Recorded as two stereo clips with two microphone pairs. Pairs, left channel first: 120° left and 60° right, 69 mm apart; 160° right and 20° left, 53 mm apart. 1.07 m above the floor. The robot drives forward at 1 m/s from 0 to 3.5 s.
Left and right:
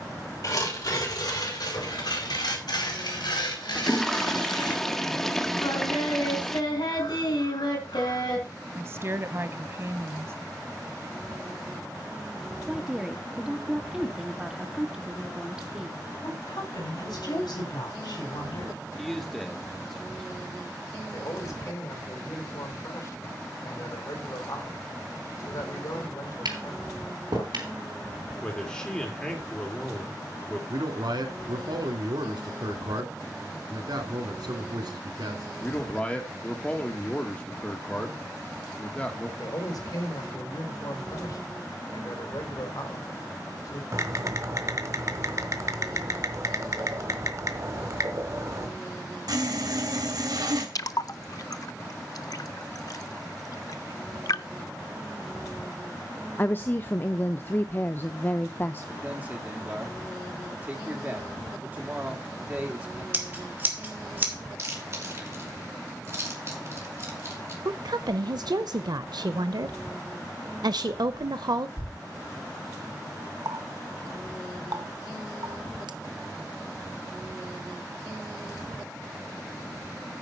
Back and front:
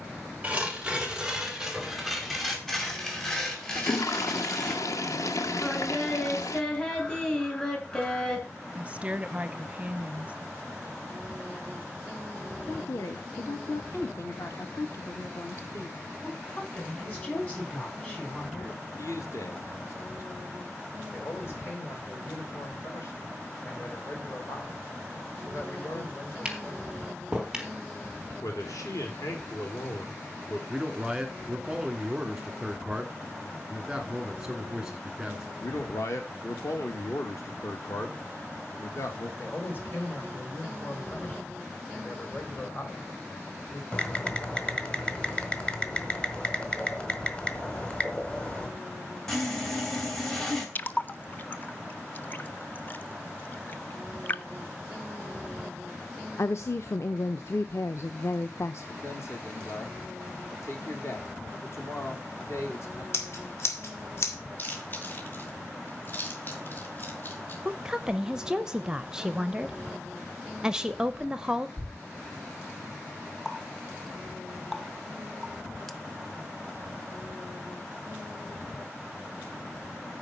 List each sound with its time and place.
0.4 s tearing paper: 85° left, 4 m; by 4.8 s 125° left, 4.5 m
3.8 s a toilet flushing: 155° right, 1.0 m
5.6 s singing: 125° left, 3 m
8.8 s a woman speaking: 35° right, 0.7 m
12.7 s a woman speaking: 140° right, 1.7 m
16.2 s a woman speaking: 135° left, 4 m
19.0 s a man speaking: 155° right, 1.5 m
21.1 s a man speaking: 160° left, 5.5 m
26.4 s tapping: 60° right, 4 m
28.4 s a man speaking: 160° right, 2.5 m
30.7 s a man speaking: 60° right, 3 m
35.6 s a man speaking: 170° right, 1.7 m
39.4 s a man speaking: 150° left, 3 m
43.9 s typing on a keyboard: 95° right, 1.3 m
49.3 s sawing: 75° right, 2.5 m
50.8 s a splash: 145° left, 0.5 m
56.4 s a woman speaking: straight behind, 0.5 m
59.0 s a man speaking: 130° right, 2.5 m
63.1 s scissors: 125° right, 1.8 m
64.6 s chewing: 110° right, 3 m
67.7 s a woman speaking: 55° right, 0.6 m
71.8 s a thud: 175° left, 5.5 m
73.5 s a running tap: 70° right, 0.7 m